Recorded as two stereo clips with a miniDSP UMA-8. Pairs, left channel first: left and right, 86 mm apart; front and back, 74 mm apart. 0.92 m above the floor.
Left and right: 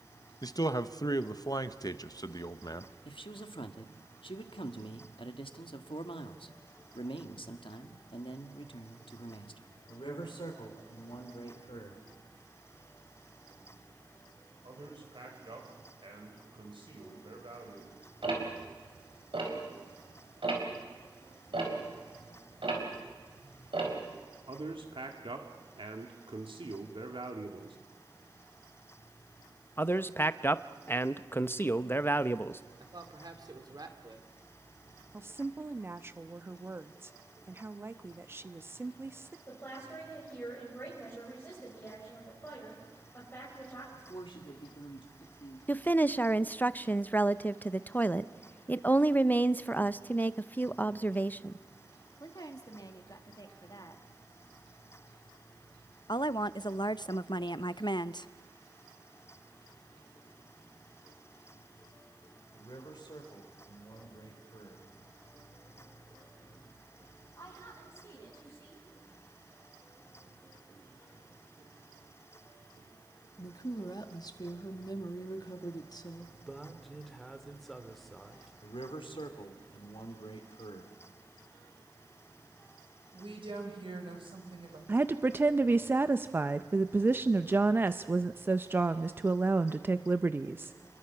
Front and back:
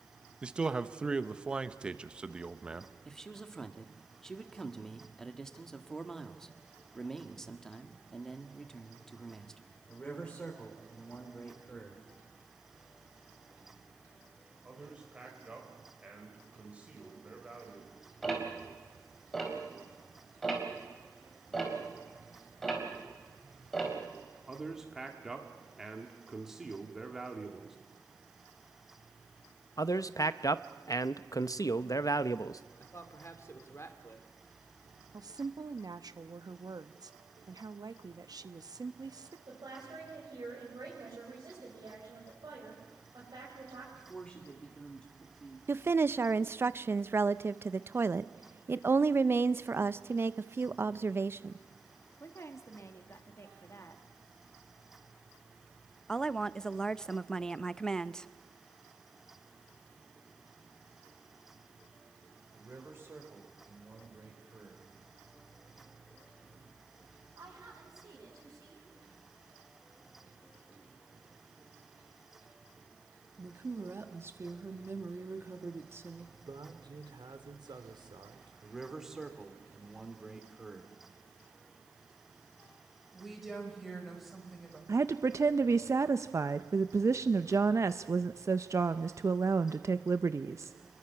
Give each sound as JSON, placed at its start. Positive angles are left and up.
{"t": 0.4, "sound": "a man speaking", "azimuth_deg": 110, "distance_m": 0.9}
{"t": 3.0, "sound": "a man speaking", "azimuth_deg": 85, "distance_m": 1.5}
{"t": 9.9, "sound": "a man speaking", "azimuth_deg": 75, "distance_m": 3.0}
{"t": 14.6, "sound": "a man speaking", "azimuth_deg": -105, "distance_m": 5.0}
{"t": 18.2, "sound": "ticking", "azimuth_deg": -85, "distance_m": 4.5}
{"t": 24.5, "sound": "a man speaking", "azimuth_deg": -95, "distance_m": 1.9}
{"t": 29.8, "sound": "a man speaking", "azimuth_deg": 30, "distance_m": 0.8}
{"t": 32.8, "sound": "a man speaking", "azimuth_deg": -50, "distance_m": 2.5}
{"t": 35.1, "sound": "a woman speaking", "azimuth_deg": -150, "distance_m": 0.8}
{"t": 39.5, "sound": "a woman speaking", "azimuth_deg": 155, "distance_m": 5.0}
{"t": 43.9, "sound": "a woman speaking", "azimuth_deg": 80, "distance_m": 2.0}
{"t": 45.7, "sound": "a woman speaking", "azimuth_deg": 150, "distance_m": 0.6}
{"t": 52.2, "sound": "a woman speaking", "azimuth_deg": 50, "distance_m": 1.7}
{"t": 56.1, "sound": "a woman speaking", "azimuth_deg": 80, "distance_m": 0.6}
{"t": 62.5, "sound": "a man speaking", "azimuth_deg": 125, "distance_m": 4.0}
{"t": 67.3, "sound": "a woman speaking", "azimuth_deg": 145, "distance_m": 8.0}
{"t": 73.4, "sound": "a woman speaking", "azimuth_deg": 130, "distance_m": 1.5}
{"t": 76.5, "sound": "a man speaking", "azimuth_deg": 175, "distance_m": 2.5}
{"t": 78.6, "sound": "a man speaking", "azimuth_deg": 100, "distance_m": 2.5}
{"t": 83.1, "sound": "a woman speaking", "azimuth_deg": -90, "distance_m": 4.5}
{"t": 84.9, "sound": "a woman speaking", "azimuth_deg": -145, "distance_m": 0.6}